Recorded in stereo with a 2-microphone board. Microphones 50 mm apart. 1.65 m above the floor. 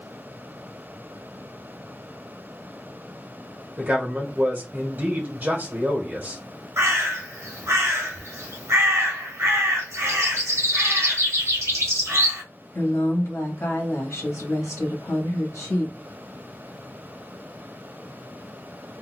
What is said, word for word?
The government was indeed justly odious. Her long black eyelashes rested upon her cheek.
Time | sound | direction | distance
3.8 | a man speaking | 45° right (ahead or behind) | 1.1 m
6.8 | a bird | 70° right (ahead or behind) | 1.1 m
12.8 | a woman speaking | 85° left | 1.1 m